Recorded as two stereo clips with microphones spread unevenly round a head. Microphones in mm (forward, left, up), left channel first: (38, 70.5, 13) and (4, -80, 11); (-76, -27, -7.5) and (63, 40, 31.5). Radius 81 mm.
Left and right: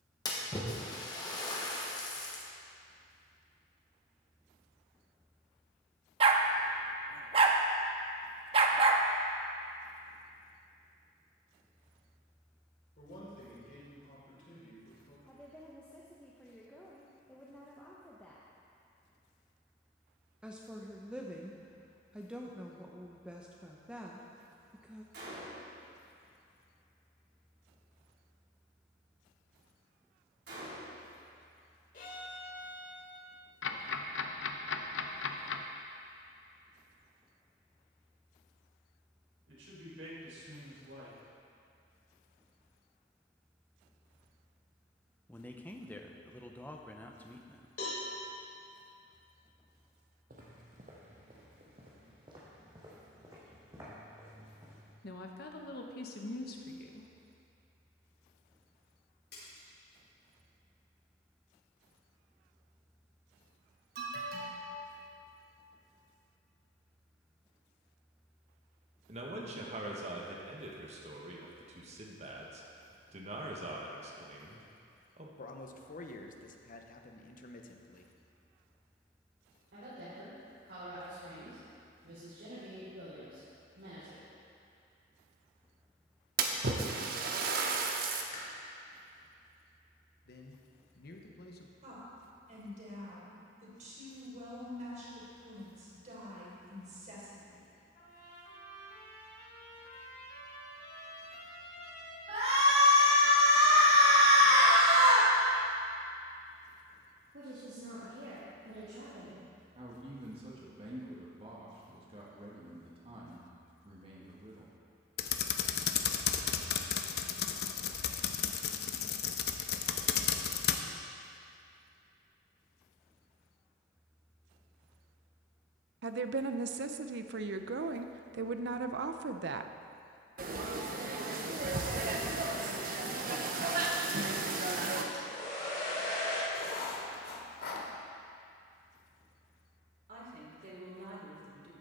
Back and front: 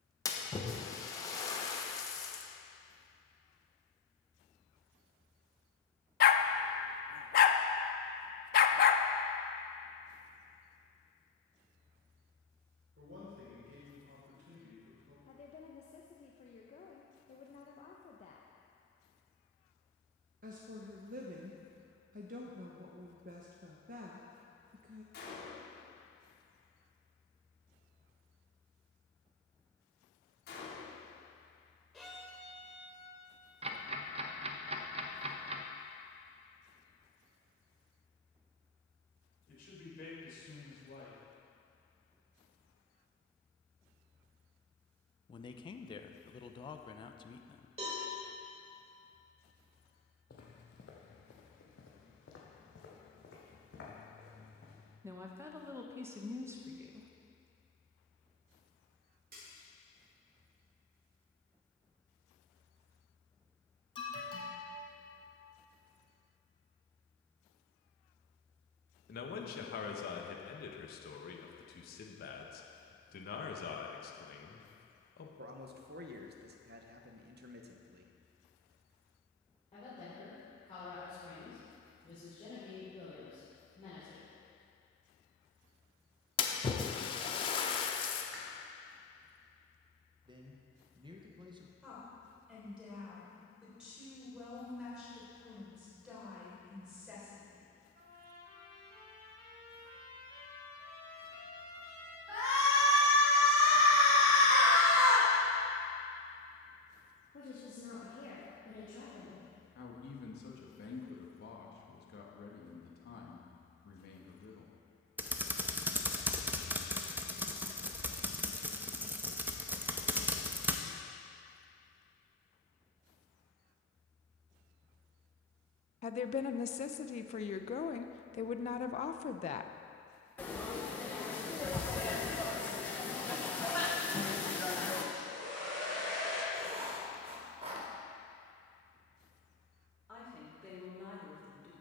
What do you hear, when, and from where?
0.2 s a splash: 145° left, 1.4 m
6.2 s a dog barking: 140° right, 0.6 m
13.0 s a man speaking: 40° left, 4.5 m
15.3 s a woman speaking: 160° left, 0.9 m
20.4 s a woman speaking: 20° right, 0.8 m
25.1 s a gunshot: 130° right, 3 m
31.9 s a violin: 105° left, 1.3 m
33.6 s ticking: 80° left, 0.7 m
39.5 s a man speaking: 115° right, 4 m
45.3 s a man speaking: 155° left, 0.8 m
47.8 s a cowbell: 75° left, 4 m
50.3 s footsteps: 125° right, 1.8 m; by 54.9 s straight behind, 4 m
55.0 s a woman speaking: 105° left, 1.2 m
59.3 s a splash: 55° left, 4.5 m
64.0 s an alarm: 110° right, 2.5 m
69.1 s a man speaking: 155° right, 1.5 m
75.4 s a man speaking: 50° left, 1.0 m
79.7 s a woman speaking: 95° right, 4.5 m
86.4 s a splash: 90° right, 1.0 m
88.3 s chewing: 35° left, 4 m
90.2 s a man speaking: 90° left, 1.1 m
91.8 s a woman speaking: 60° right, 3.5 m
97.9 s a trumpet: 55° left, 3 m
102.3 s a shout: 55° right, 3.5 m
107.3 s a woman speaking: 120° right, 2.5 m
109.8 s a man speaking: 160° right, 1.7 m
115.2 s typing on a keyboard: 95° left, 0.6 m
126.0 s a woman speaking: 110° right, 0.5 m
130.4 s frying: 80° right, 1.1 m
135.1 s a hair dryer: 40° left, 3.5 m
136.5 s writing: 65° left, 1.4 m
140.1 s a woman speaking: 70° right, 3 m